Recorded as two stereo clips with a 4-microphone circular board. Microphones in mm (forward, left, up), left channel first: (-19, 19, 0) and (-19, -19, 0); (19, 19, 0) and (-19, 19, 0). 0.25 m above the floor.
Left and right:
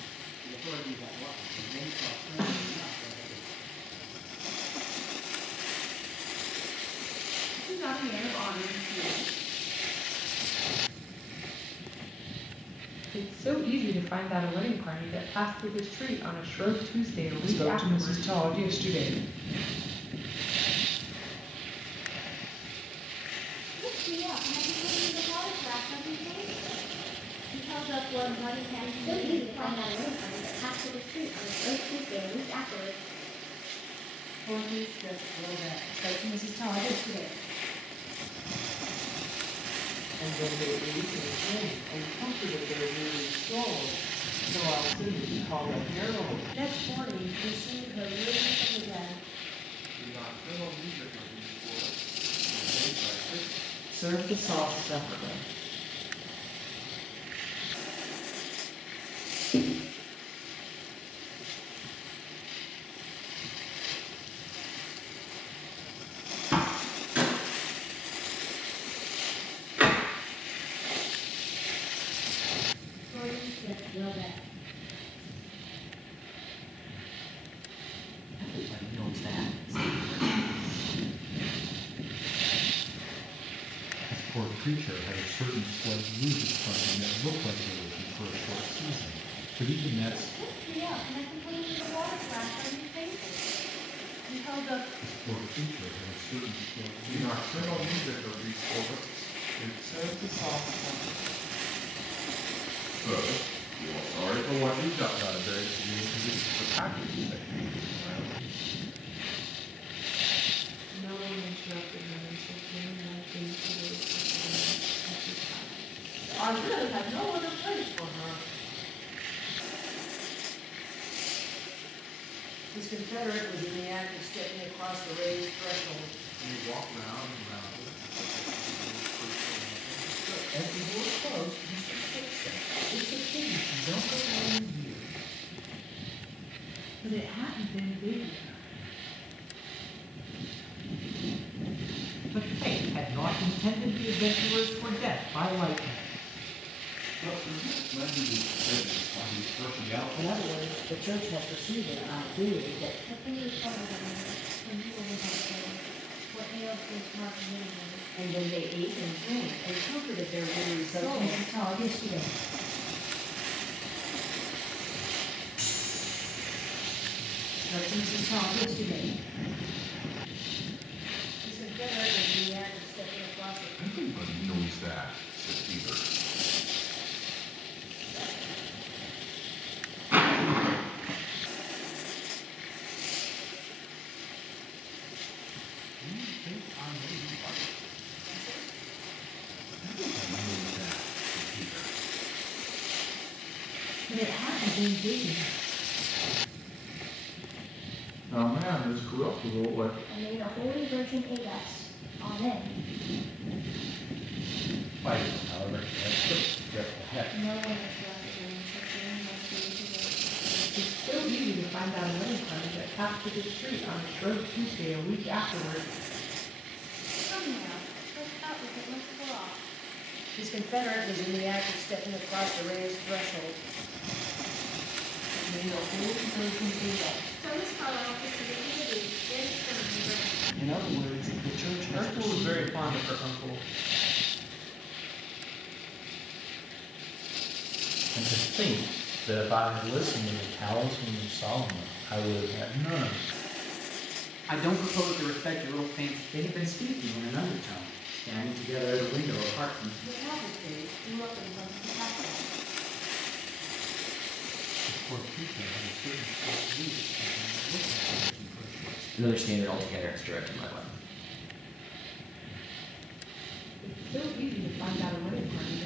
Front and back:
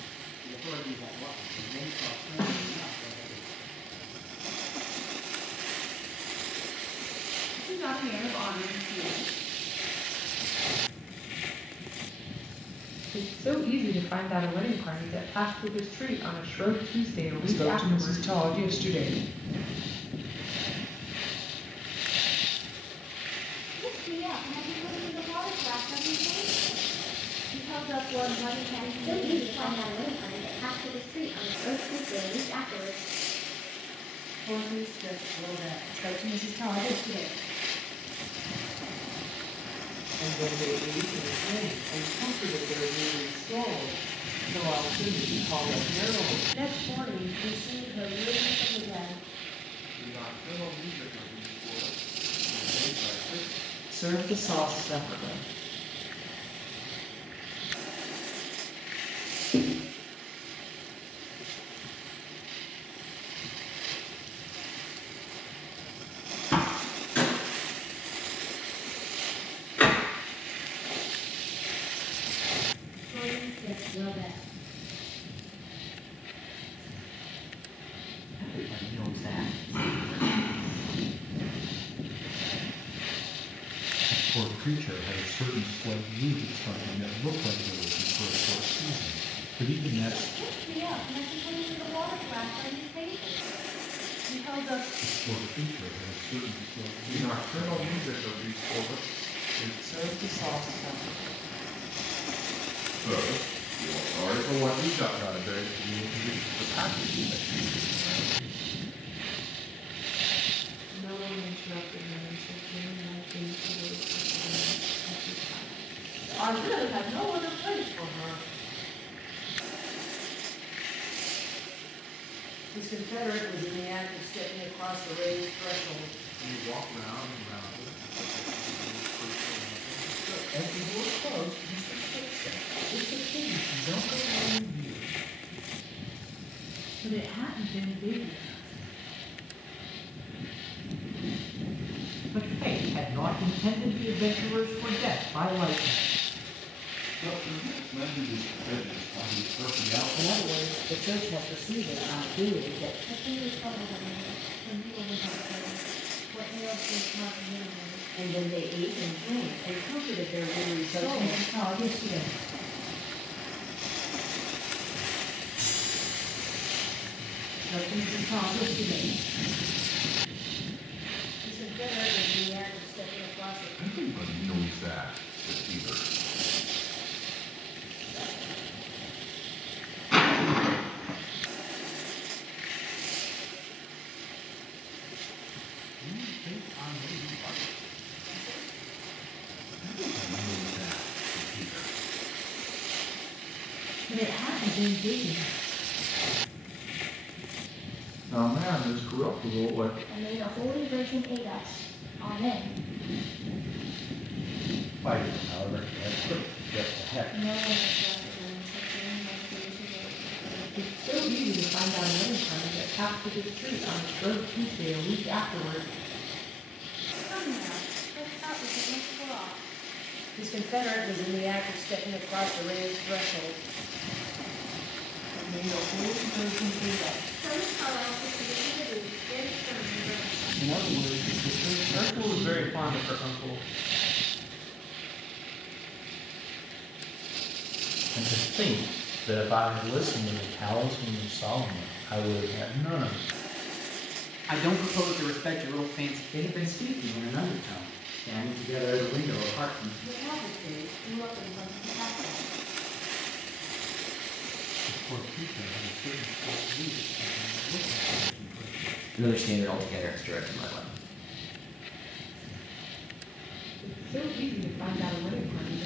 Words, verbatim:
It's so easy to find out a wedding party that passed through the street on a Shrove Tuesday a week afterwards. I spoke to Missus Todd yesterday. Pick me up and I can put into the watercraft, don't you think? He held up one wedding party. It's so easy to find out a wedding party that passed through the street on a Shrove Tuesday a week afterwards. Horses that slow down. I spoke to Missus Todd yesterday. And then they ate and drank and comforted their weary souls. So I'll soon call a heroine. Next morning, we see her risen from the dead. Serve the sauce separately. Well then. Everybody knows that. This poor creature had a certain slight youth, something that looked like religion for a short season. But even that's... Pick me up and I can put into the watercraft on your faces. He held up... This poor creature had a certain slight youth. The nocturnal music of these forests. It served the sauce separately. First, you are sorry for what you've done. Not a very convenient position for packages that you leave around here. No one interrupted her and she came right into those empty silence. I really had no other place for her. His confederate was in the act of stepping across the raised threshold. And they walked round and round her, subjected to the most personal and authentic touch. As they drew close, Mister Stick said, "It's a pity she don't go home here." But it hadn't been big enough. But fate had not intended the adventurers for death by lightning. But perhaps Landry was prejudiced by his partiality. In other words, the church has proceeded on the theory that... I figured trouble arose when Needle was out cold. What ailed so smart and little ways. And then they ate and drank and comforted their weary souls. Missus Todd yesterday. Spoke to Missus Todd yesterday. His confederate was in the act of stepping across the... Everybody knows that, said Peter. You think I may be right? He said. Everybody knows that, said Peter. But it hadn't been big enough. Now man is corruptible like... And may the Holy Virgin aid us. Amen. Fighter, however, had quickly jumped ahead. No one interrupted her and so Jane went into those for food. It's so easy to find out a wedding party that passed through the street on a Shrove Tuesday a week afterwards. Come now, let's out with it once for all. His confederate was in the act of stepping across the raised threshold. And may the Holy Virgin aid us. Some scholars consider Peter Davis very stern and grim. In other words, the church has Ursula was very fond of her uncle. And to think that if I had listened to the Talisman of Solomon, I would have had none of that. I don't propose to respect your little fancy. They had been speaking in an undertone, standing together at a window apart from... The cavalcade drew up in front of the catwalk. This poor creature had a certain slight youth, something that looked like religion for a short season. Another standard altogether, it's directed my way. It's so easy to find out a wedding party that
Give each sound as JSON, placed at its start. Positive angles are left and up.
{"t": 0.4, "sound": "a man speaking", "azimuth_deg": 65, "distance_m": 3.0}
{"t": 2.4, "sound": "a snare drum", "azimuth_deg": 0, "distance_m": 2.5}
{"t": 7.6, "sound": "a woman speaking", "azimuth_deg": 70, "distance_m": 2.0}
{"t": 13.1, "sound": "a woman speaking", "azimuth_deg": 5, "distance_m": 0.9}
{"t": 17.4, "sound": "a woman speaking", "azimuth_deg": -45, "distance_m": 0.9}
{"t": 23.8, "sound": "a woman speaking", "azimuth_deg": 30, "distance_m": 4.0}
{"t": 28.8, "sound": "a woman speaking", "azimuth_deg": 55, "distance_m": 3.5}
{"t": 34.5, "sound": "a woman speaking", "azimuth_deg": 100, "distance_m": 2.0}
{"t": 35.9, "sound": "a woman speaking", "azimuth_deg": 135, "distance_m": 1.4}
{"t": 40.2, "sound": "a woman speaking", "azimuth_deg": 85, "distance_m": 3.5}
{"t": 46.5, "sound": "a woman speaking", "azimuth_deg": -165, "distance_m": 1.6}
{"t": 50.0, "sound": "a man speaking", "azimuth_deg": -150, "distance_m": 1.7}
{"t": 53.9, "sound": "a woman speaking", "azimuth_deg": -65, "distance_m": 2.5}
{"t": 59.5, "sound": "a thud", "azimuth_deg": 55, "distance_m": 3.0}
{"t": 66.5, "sound": "a door slam", "azimuth_deg": -45, "distance_m": 2.5}
{"t": 73.1, "sound": "a woman speaking", "azimuth_deg": 80, "distance_m": 3.0}
{"t": 78.4, "sound": "a man speaking", "azimuth_deg": -5, "distance_m": 1.4}
{"t": 79.7, "sound": "throat clearing", "azimuth_deg": 0, "distance_m": 0.7}
{"t": 84.1, "sound": "a man speaking", "azimuth_deg": -55, "distance_m": 1.5}
{"t": 90.4, "sound": "a woman speaking", "azimuth_deg": 130, "distance_m": 1.7}
{"t": 95.0, "sound": "a man speaking", "azimuth_deg": 15, "distance_m": 5.0}
{"t": 97.1, "sound": "a man speaking", "azimuth_deg": 55, "distance_m": 3.5}
{"t": 99.8, "sound": "a woman speaking", "azimuth_deg": 100, "distance_m": 1.3}
{"t": 103.0, "sound": "a man speaking", "azimuth_deg": 160, "distance_m": 2.5}
{"t": 105.2, "sound": "a man speaking", "azimuth_deg": -115, "distance_m": 1.0}
{"t": 110.9, "sound": "a woman speaking", "azimuth_deg": 35, "distance_m": 3.5}
{"t": 116.4, "sound": "a woman speaking", "azimuth_deg": 110, "distance_m": 2.0}
{"t": 122.7, "sound": "a woman speaking", "azimuth_deg": -25, "distance_m": 1.8}
{"t": 126.4, "sound": "a man speaking", "azimuth_deg": 65, "distance_m": 2.5}
{"t": 130.5, "sound": "a man speaking", "azimuth_deg": 25, "distance_m": 4.5}
{"t": 137.0, "sound": "a woman speaking", "azimuth_deg": -65, "distance_m": 2.5}
{"t": 142.3, "sound": "a man speaking", "azimuth_deg": 155, "distance_m": 1.9}
{"t": 147.2, "sound": "a man speaking", "azimuth_deg": 80, "distance_m": 5.0}
{"t": 150.2, "sound": "a woman speaking", "azimuth_deg": 60, "distance_m": 4.0}
{"t": 153.1, "sound": "a woman speaking", "azimuth_deg": -125, "distance_m": 2.5}
{"t": 158.2, "sound": "a woman speaking", "azimuth_deg": 15, "distance_m": 4.0}
{"t": 160.8, "sound": "a woman speaking", "azimuth_deg": 35, "distance_m": 1.4}
{"t": 165.6, "sound": "a chime", "azimuth_deg": 35, "distance_m": 3.5}
{"t": 167.6, "sound": "a woman speaking", "azimuth_deg": 145, "distance_m": 2.0}
{"t": 171.4, "sound": "a woman speaking", "azimuth_deg": 35, "distance_m": 3.0}
{"t": 173.8, "sound": "a man speaking", "azimuth_deg": -175, "distance_m": 2.0}
{"t": 180.1, "sound": "a zipper", "azimuth_deg": -85, "distance_m": 1.2}
{"t": 186.0, "sound": "a man speaking", "azimuth_deg": -155, "distance_m": 1.6}
{"t": 189.8, "sound": "a man speaking", "azimuth_deg": 55, "distance_m": 3.0}
{"t": 194.1, "sound": "a woman speaking", "azimuth_deg": -95, "distance_m": 3.0}
{"t": 198.3, "sound": "a man speaking", "azimuth_deg": 55, "distance_m": 2.5}
{"t": 200.1, "sound": "a woman speaking", "azimuth_deg": 60, "distance_m": 3.5}
{"t": 205.0, "sound": "a man speaking", "azimuth_deg": 15, "distance_m": 5.0}
{"t": 207.3, "sound": "a woman speaking", "azimuth_deg": 70, "distance_m": 2.0}
{"t": 210.8, "sound": "a woman speaking", "azimuth_deg": 30, "distance_m": 4.0}
{"t": 217.3, "sound": "a woman speaking", "azimuth_deg": -75, "distance_m": 1.3}
{"t": 220.4, "sound": "a woman speaking", "azimuth_deg": 160, "distance_m": 0.9}
{"t": 225.3, "sound": "a woman speaking", "azimuth_deg": 95, "distance_m": 1.5}
{"t": 227.4, "sound": "a woman speaking", "azimuth_deg": -155, "distance_m": 2.0}
{"t": 230.6, "sound": "a woman speaking", "azimuth_deg": -170, "distance_m": 1.3}
{"t": 231.9, "sound": "a man speaking", "azimuth_deg": -55, "distance_m": 1.2}
{"t": 238.2, "sound": "a man speaking", "azimuth_deg": -60, "distance_m": 1.5}
{"t": 244.5, "sound": "a man speaking", "azimuth_deg": 75, "distance_m": 1.3}
{"t": 246.3, "sound": "a man speaking", "azimuth_deg": -5, "distance_m": 2.5}
{"t": 250.0, "sound": "a woman speaking", "azimuth_deg": 0, "distance_m": 3.0}
{"t": 254.9, "sound": "a man speaking", "azimuth_deg": 5, "distance_m": 1.4}
{"t": 259.2, "sound": "a man speaking", "azimuth_deg": -40, "distance_m": 1.5}
{"t": 263.8, "sound": "a woman speaking", "azimuth_deg": 50, "distance_m": 4.0}